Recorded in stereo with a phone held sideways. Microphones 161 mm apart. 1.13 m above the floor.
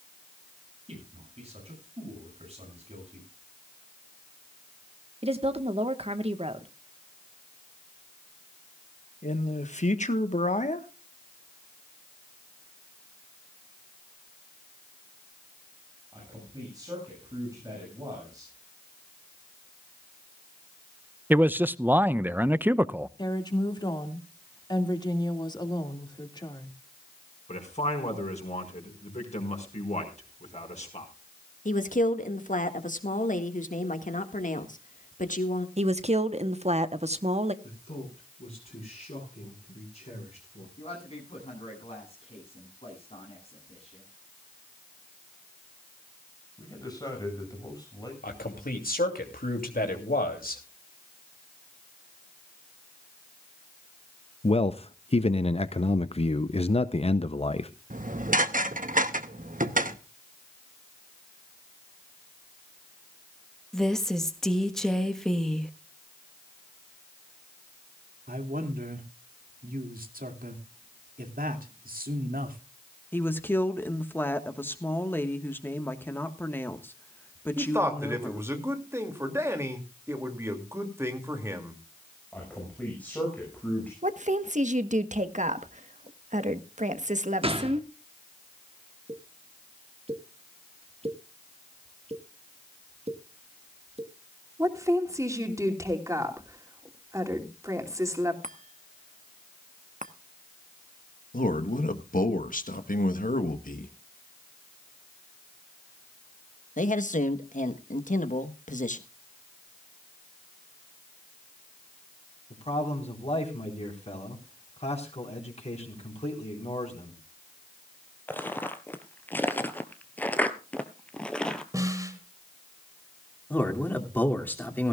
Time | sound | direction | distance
0.9 | a man speaking | 45° right (ahead or behind) | 8 m
5.2 | a woman speaking | 40° right (ahead or behind) | 1.2 m
9.2 | a man speaking | 50° left (ahead or behind) | 1.2 m
16.1 | a man speaking | 25° right (ahead or behind) | 7.5 m
21.3 | a man speaking | 15° right (ahead or behind) | 0.5 m
23.2 | a woman speaking | 30° left (ahead or behind) | 2 m
27.5 | a man speaking | 50° left (ahead or behind) | 5 m
31.6 | a woman speaking | 60° left (ahead or behind) | 1.8 m
35.8 | a woman speaking | 45° right (ahead or behind) | 0.9 m
37.6 | a man speaking | 45° left (ahead or behind) | 10 m
40.8 | a man speaking | 40° left (ahead or behind) | 8.5 m
46.6 | a man speaking | 25° left (ahead or behind) | 6.5 m
48.2 | a man speaking | 75° left (ahead or behind) | 2.5 m
54.4 | a man speaking | 40° left (ahead or behind) | 0.6 m
57.9 | dishes clattering | 65° right (ahead or behind) | 0.9 m
63.7 | a woman speaking | 5° left (ahead or behind) | 1.3 m
68.3 | a man speaking | 70° right (ahead or behind) | 2.5 m
73.1 | a woman speaking | 15° left (ahead or behind) | 1.4 m
77.6 | a man speaking | 15° right (ahead or behind) | 2.5 m
82.3 | a man speaking | 10° left (ahead or behind) | 6 m
84.0 | a woman speaking | 55° right (ahead or behind) | 1.2 m
87.4 | a gunshot | 40° right (ahead or behind) | 1.0 m
89.1 | a pop | 40° right (ahead or behind) | 1.4 m
94.6 | a woman speaking | 20° right (ahead or behind) | 2.5 m
98.4 | a chime | 60° right (ahead or behind) | 1.1 m
101.3 | a man speaking | 65° left (ahead or behind) | 1.2 m
106.8 | a man speaking | 60° left (ahead or behind) | 1.2 m
112.5 | a man speaking | 45° left (ahead or behind) | 4 m
118.3 | footsteps | 10° left (ahead or behind) | 1.4 m
121.7 | a snare drum | 20° right (ahead or behind) | 3 m
123.5 | a man speaking | 15° left (ahead or behind) | 2.5 m